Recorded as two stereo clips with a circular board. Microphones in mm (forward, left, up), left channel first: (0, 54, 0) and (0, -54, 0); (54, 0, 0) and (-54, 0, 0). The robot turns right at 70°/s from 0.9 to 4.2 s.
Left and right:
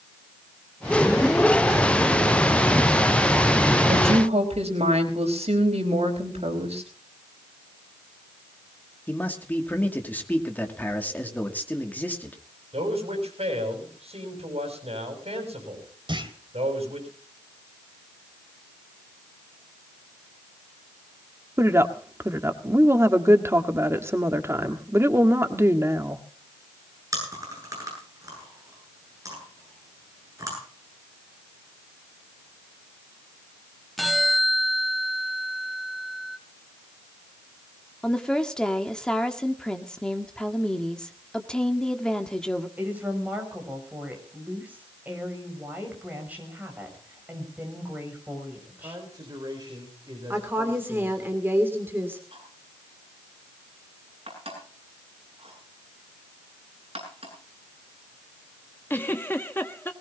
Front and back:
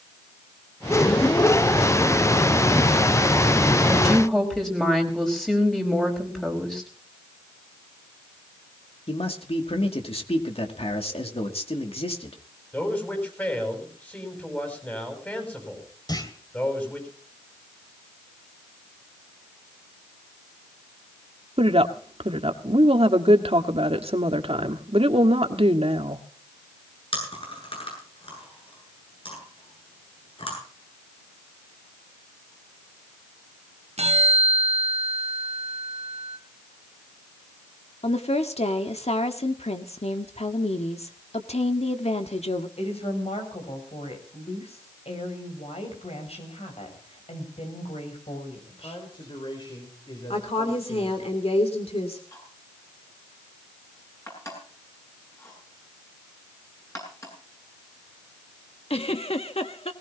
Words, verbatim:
Do hope his mind will soon be more composed. He must be permitted to speak of that Paris as though it still existed. Those which failed seem to us now fanciful. Those which... Put it up, put it up. We will have a good talk about it some other time, but it will not do now. On the first day, a Saracen prince named Palamedes obtained the advantage over... It is remarkable for its loose, airy, wide-branching habit and thin gray foliage. Time to duration is as I caught his hand and gazed into his...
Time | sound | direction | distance
3.9 | a woman speaking | 105° right | 4.5 m
9.1 | a man speaking | 15° left | 2.5 m
12.7 | a man speaking | 75° right | 7.5 m
16.1 | a clunk | 50° right | 2.5 m
21.6 | a woman speaking | 155° right | 1.7 m
27.1 | chewing | 30° right | 9.5 m
34.0 | a bell | straight behind | 0.8 m
38.0 | a woman speaking | 5° left | 1.6 m
42.8 | a woman speaking | 15° right | 6 m
48.8 | a man speaking | 40° right | 4.5 m
50.3 | a woman speaking | 20° right | 3 m
52.3 | cutlery clinking | 60° right | 8.5 m
58.9 | a giggle | 20° left | 1.3 m